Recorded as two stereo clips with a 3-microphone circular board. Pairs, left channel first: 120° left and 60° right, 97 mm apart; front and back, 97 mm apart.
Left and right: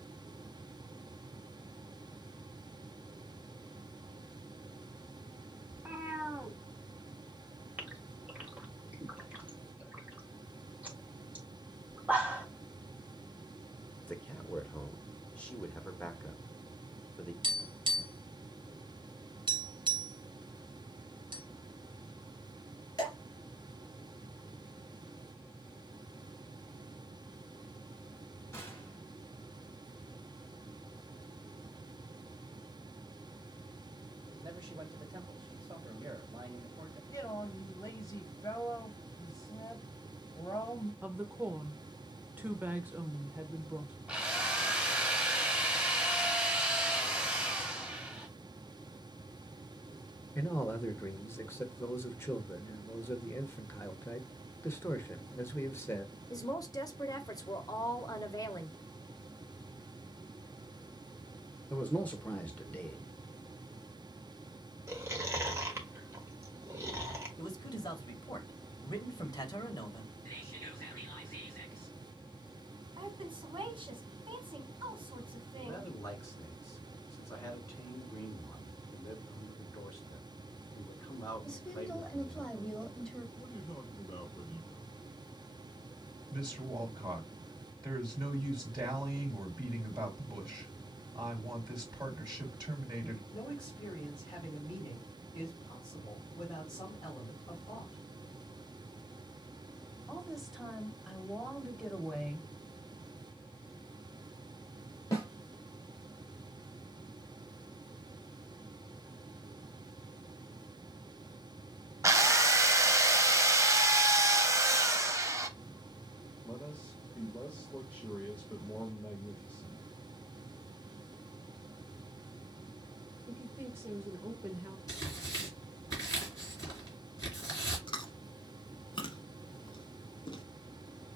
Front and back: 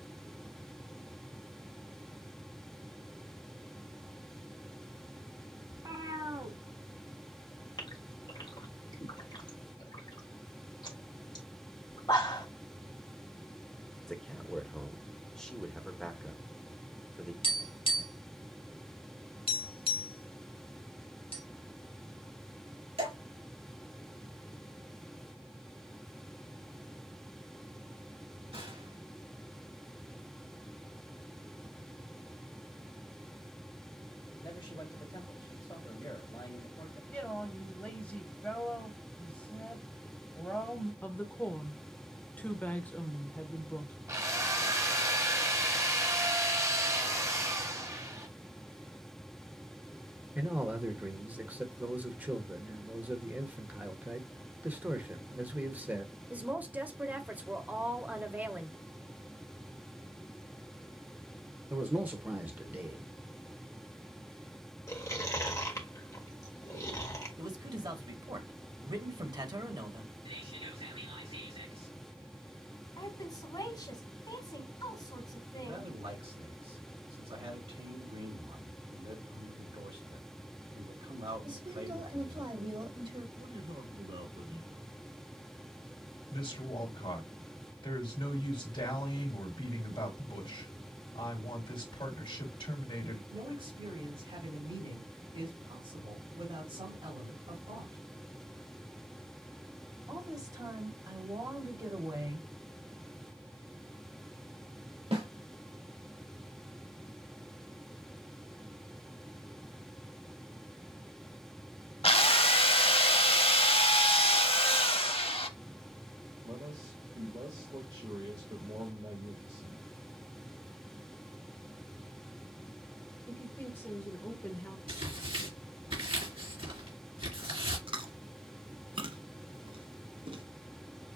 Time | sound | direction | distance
5.7 | a cat meowing | 130° right | 0.9 m
7.8 | a gasp | 10° left | 1.7 m
14.1 | a man speaking | 75° left | 0.8 m
17.4 | tapping | 20° right | 1.6 m
23.0 | dripping | 165° left | 3 m
28.5 | a gunshot | straight behind | 4 m
34.4 | a man speaking | 35° right | 1.9 m
37.1 | a woman speaking | 75° left | 1.2 m
41.0 | a woman speaking | 35° right | 0.9 m
44.1 | a drill | 135° right | 1.6 m
50.4 | a man speaking | 130° left | 0.9 m
56.3 | a woman speaking | 115° left | 1.0 m
61.7 | a man speaking | 150° left | 0.8 m
64.9 | chewing | 25° right | 1.4 m
67.4 | a man speaking | 150° left | 1.4 m
70.2 | whispering | 175° left | 4.5 m
73.0 | a woman speaking | 35° right | 2.5 m
75.6 | a man speaking | straight behind | 3 m
81.4 | a woman speaking | 160° right | 1.9 m
83.3 | a man speaking | 175° left | 3.5 m
86.3 | a woman speaking | 20° right | 2 m
93.3 | a man speaking | 160° left | 3 m
100.1 | a woman speaking | 150° right | 1.8 m
105.1 | a snare drum | 175° left | 2.5 m
112.0 | a drill | straight ahead | 0.7 m
116.4 | a man speaking | 170° right | 1.3 m
123.3 | a woman speaking | 40° right | 0.9 m
124.9 | tearing paper | 175° left | 3 m
127.9 | chewing | 155° left | 0.8 m